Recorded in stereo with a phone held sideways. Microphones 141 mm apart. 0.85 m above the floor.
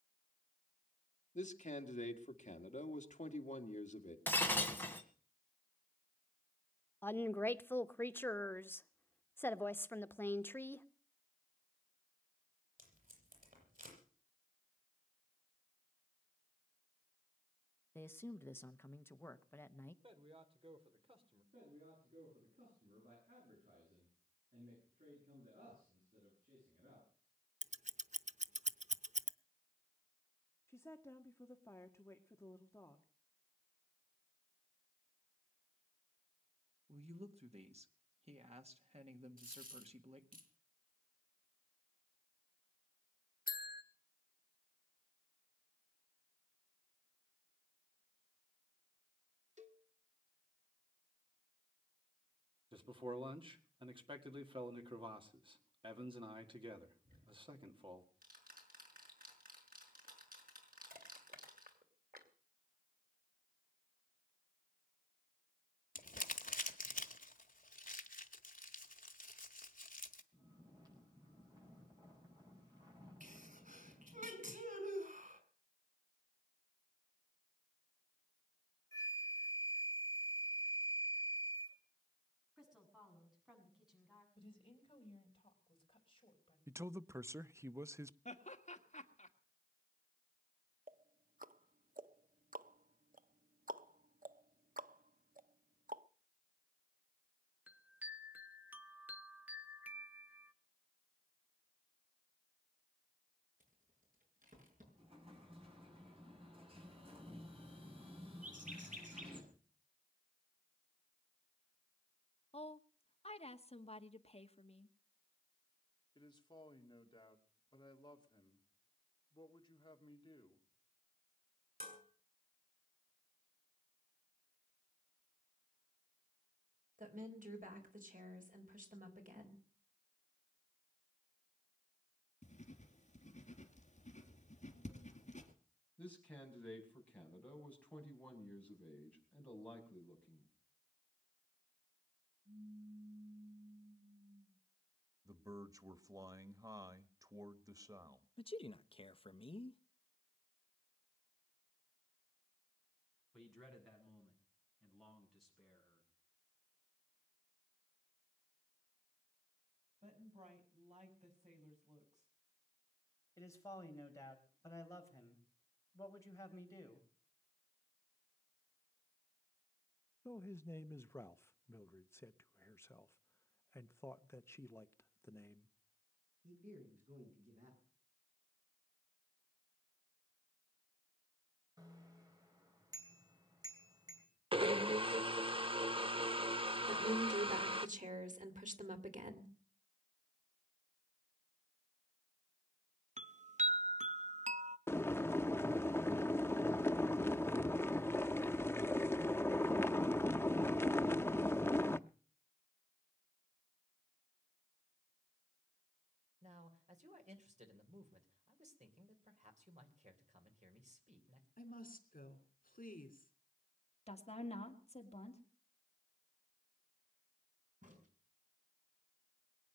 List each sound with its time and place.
1.4 s a man speaking: 60° left (ahead or behind), 1.7 m
4.3 s breaking glass: 15° left (ahead or behind), 1.8 m
7.0 s a woman speaking: 15° left (ahead or behind), 0.7 m
12.8 s tape being pulled: 80° right, 8.5 m
17.9 s a man speaking: 15° left (ahead or behind), 0.9 m
20.0 s a man speaking: 40° right (ahead or behind), 2.5 m
21.5 s a man speaking: 85° right, 9.5 m
27.6 s scissors: 55° right (ahead or behind), 0.7 m
30.7 s a woman speaking: 20° left (ahead or behind), 1.3 m
36.9 s a woman speaking: 45° right (ahead or behind), 1.6 m
39.4 s a dropped coin: 80° right, 3.5 m
43.5 s a bell: 80° left, 3 m
49.6 s a cowbell: 55° right (ahead or behind), 1.3 m
52.7 s a man speaking: 35° right (ahead or behind), 2 m
57.0 s ticking: 80° right, 6 m
60.9 s crushing: 85° right, 2.5 m
66.0 s crumpling: 70° left (ahead or behind), 1.4 m
70.3 s snoring: 30° right (ahead or behind), 7.5 m
73.2 s a sneeze: 65° right (ahead or behind), 5.5 m
78.9 s a flute: 25° left (ahead or behind), 2.5 m
82.6 s a woman speaking: 5° right (ahead or behind), 7 m
84.3 s a woman speaking: 35° left (ahead or behind), 5 m
86.7 s a man speaking: 20° right (ahead or behind), 0.5 m
88.2 s laughter: 55° left (ahead or behind), 2.0 m
90.9 s ticking: 75° right (ahead or behind), 0.6 m
97.7 s a chime: 10° right (ahead or behind), 0.8 m
103.6 s a rattle: 70° right (ahead or behind), 6.5 m
105.0 s an explosion: 40° right (ahead or behind), 7 m
108.4 s a bird: 65° right (ahead or behind), 8.5 m
112.5 s a woman speaking: 45° left (ahead or behind), 1.2 m
116.2 s a man speaking: 30° left (ahead or behind), 2.5 m
121.8 s dishes clattering: 80° right, 6.5 m
127.0 s a woman speaking: 70° right (ahead or behind), 4.5 m
132.4 s writing: 55° left (ahead or behind), 2.5 m
136.0 s a man speaking: 10° left (ahead or behind), 5.5 m
142.4 s a pop: 70° right (ahead or behind), 10 m
145.2 s a man speaking: 25° right (ahead or behind), 1.1 m
148.4 s a man speaking: 40° left (ahead or behind), 0.6 m
153.3 s a man speaking: centre (ahead or behind), 7 m
160.0 s a woman speaking: 50° right (ahead or behind), 7 m
163.4 s a man speaking: 20° left (ahead or behind), 4 m
170.2 s a man speaking: 15° left (ahead or behind), 0.7 m
176.4 s a man speaking: 65° right (ahead or behind), 7.5 m
181.8 s a bicycle bell: 25° right (ahead or behind), 3.5 m
184.5 s a blender: 40° right (ahead or behind), 0.7 m
186.9 s a woman speaking: 60° right (ahead or behind), 2 m
193.2 s a chime: 55° right (ahead or behind), 0.6 m
194.9 s boiling: 15° left (ahead or behind), 0.5 m
206.4 s a man speaking: 55° right (ahead or behind), 3.5 m
211.6 s a woman speaking: 75° left (ahead or behind), 3 m
214.1 s a woman speaking: 45° left (ahead or behind), 2.5 m
217.8 s a crack: 65° right (ahead or behind), 5 m